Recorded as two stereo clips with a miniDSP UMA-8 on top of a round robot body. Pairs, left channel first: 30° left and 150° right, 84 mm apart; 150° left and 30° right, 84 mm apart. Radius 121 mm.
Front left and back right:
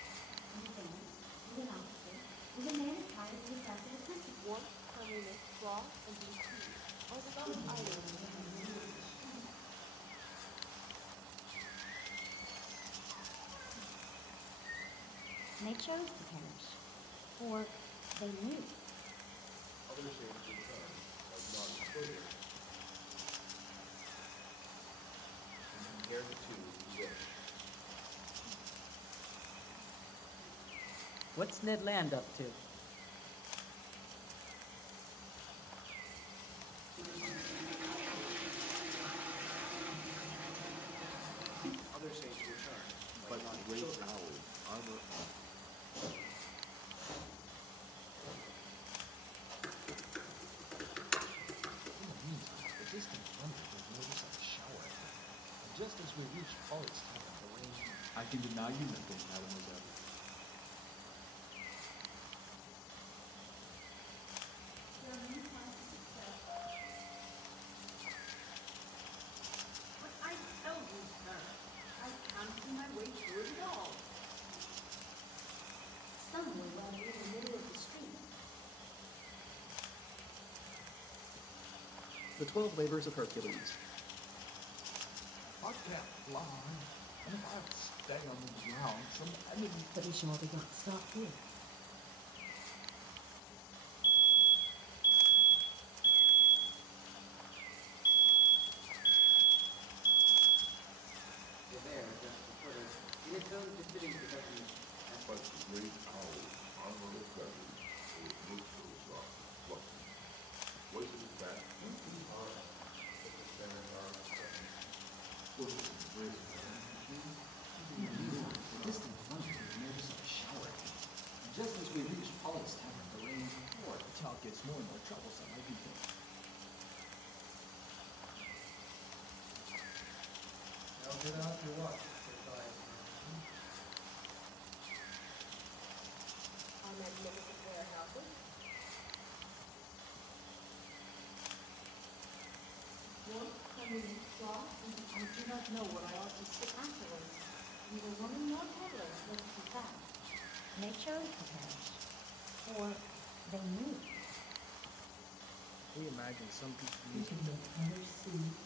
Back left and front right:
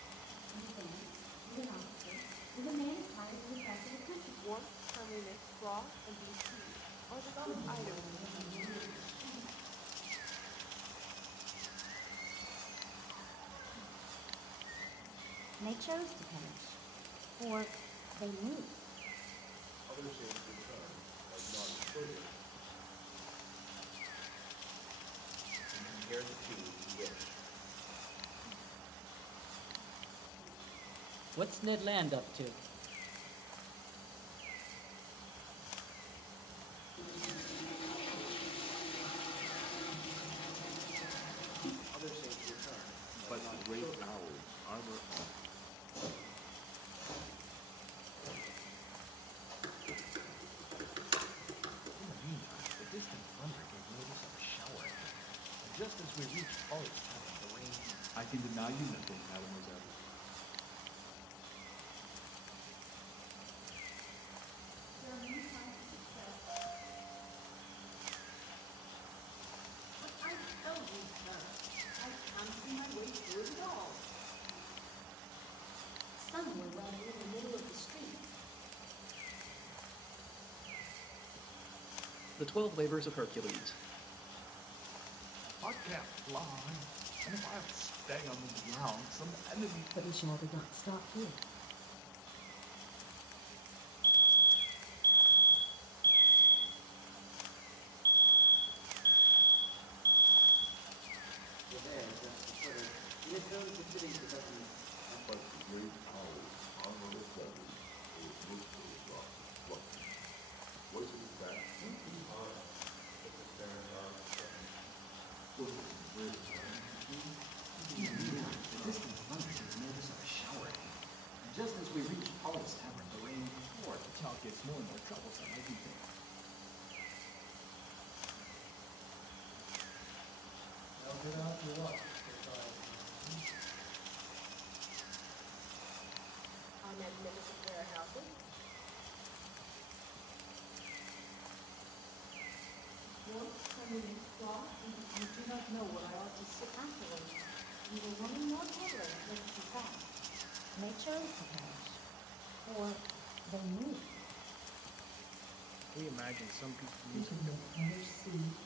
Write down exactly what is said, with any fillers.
Warmth, cleanliness, raw, and B C are the key items in the image. And they chose to perish, for they knew. Other saints returned, but not included. And compare the two if you wish. What's Ned Land up to? Other saints returned, but, but the great owl's armor up. In the meantime, the distant thunder gave notice of a shower ahead, and just as we reached Folly's Tavern, the rain... I can deny you nothing, mademoiselle. There are many chances of success. But I tell you, sir, I can't see my way through it at all. Some were running in the middle of the street. The Twelve Labors of Hercules. I can't fly, and if I have to stay on the ground, some enemy... But Ishmael did not stop here. Javert addressed the porter in a tone befitting the government at... But the great owl's armor of feathers, though it looks so soft and fluffy, was it in fact? Don't be hard, Mister Sparrow, sharply. Was it some brazen iron, monsieur? In the meantime, the distant thunder gave notice of a shower ahead, and just as we reached Folly's Tavern, the rain poured. The talk gets more and more troublesome, I do think. Now get out your watch, precise Majesty. Our magnificent warehouses. Warmth, cleanliness, raw, and be I do not know what I ought to say. Afterwards, neither woman nor peddler was to be found. And they chose to perish, for they knew. If we imagine some people using... They could make others see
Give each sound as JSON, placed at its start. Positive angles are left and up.
{"t": 0.5, "sound": "a woman speaking", "azimuth_deg": 110, "distance_m": 2.0}
{"t": 4.4, "sound": "a woman speaking", "azimuth_deg": -155, "distance_m": 0.6}
{"t": 7.2, "sound": "a woman speaking", "azimuth_deg": 25, "distance_m": 3.5}
{"t": 11.8, "sound": "singing", "azimuth_deg": 110, "distance_m": 6.5}
{"t": 15.6, "sound": "a woman speaking", "azimuth_deg": 25, "distance_m": 0.6}
{"t": 19.9, "sound": "a man speaking", "azimuth_deg": 10, "distance_m": 1.9}
{"t": 21.3, "sound": "a dropped coin", "azimuth_deg": 60, "distance_m": 5.0}
{"t": 25.7, "sound": "a man speaking", "azimuth_deg": 30, "distance_m": 2.5}
{"t": 31.4, "sound": "a man speaking", "azimuth_deg": -25, "distance_m": 0.5}
{"t": 37.0, "sound": "a toilet flushing", "azimuth_deg": 140, "distance_m": 0.5}
{"t": 41.9, "sound": "a man speaking", "azimuth_deg": 115, "distance_m": 1.4}
{"t": 43.3, "sound": "a man speaking", "azimuth_deg": -150, "distance_m": 0.5}
{"t": 45.1, "sound": "footsteps", "azimuth_deg": 95, "distance_m": 2.5}
{"t": 49.6, "sound": "typing on a keyboard", "azimuth_deg": -50, "distance_m": 2.0}
{"t": 52.0, "sound": "a man speaking", "azimuth_deg": -145, "distance_m": 0.6}
{"t": 58.1, "sound": "a man speaking", "azimuth_deg": 90, "distance_m": 1.0}
{"t": 65.0, "sound": "a woman speaking", "azimuth_deg": 70, "distance_m": 5.0}
{"t": 66.5, "sound": "a piano", "azimuth_deg": 15, "distance_m": 3.0}
{"t": 70.0, "sound": "a woman speaking", "azimuth_deg": 120, "distance_m": 3.0}
{"t": 76.2, "sound": "a woman speaking", "azimuth_deg": 65, "distance_m": 2.5}
{"t": 82.4, "sound": "a man speaking", "azimuth_deg": 70, "distance_m": 0.7}
{"t": 85.6, "sound": "a man speaking", "azimuth_deg": 55, "distance_m": 0.7}
{"t": 90.0, "sound": "a woman speaking", "azimuth_deg": 180, "distance_m": 0.7}
{"t": 94.0, "sound": "a fire alarm", "azimuth_deg": 5, "distance_m": 2.5}
{"t": 101.7, "sound": "a man speaking", "azimuth_deg": 95, "distance_m": 7.0}
{"t": 105.3, "sound": "a man speaking", "azimuth_deg": 145, "distance_m": 1.5}
{"t": 111.8, "sound": "a man speaking", "azimuth_deg": 60, "distance_m": 3.5}
{"t": 115.6, "sound": "a man speaking", "azimuth_deg": 85, "distance_m": 6.0}
{"t": 118.0, "sound": "a man speaking", "azimuth_deg": 50, "distance_m": 5.0}
{"t": 124.1, "sound": "a man speaking", "azimuth_deg": 85, "distance_m": 0.9}
{"t": 131.0, "sound": "a man speaking", "azimuth_deg": 140, "distance_m": 4.0}
{"t": 136.8, "sound": "a woman speaking", "azimuth_deg": 30, "distance_m": 2.0}
{"t": 143.2, "sound": "a woman speaking", "azimuth_deg": 125, "distance_m": 2.5}
{"t": 145.1, "sound": "a woman speaking", "azimuth_deg": 130, "distance_m": 1.9}
{"t": 146.8, "sound": "a woman speaking", "azimuth_deg": 95, "distance_m": 2.5}
{"t": 150.8, "sound": "a woman speaking", "azimuth_deg": -75, "distance_m": 0.8}
{"t": 155.8, "sound": "a man speaking", "azimuth_deg": 35, "distance_m": 0.6}
{"t": 157.1, "sound": "a woman speaking", "azimuth_deg": 150, "distance_m": 4.0}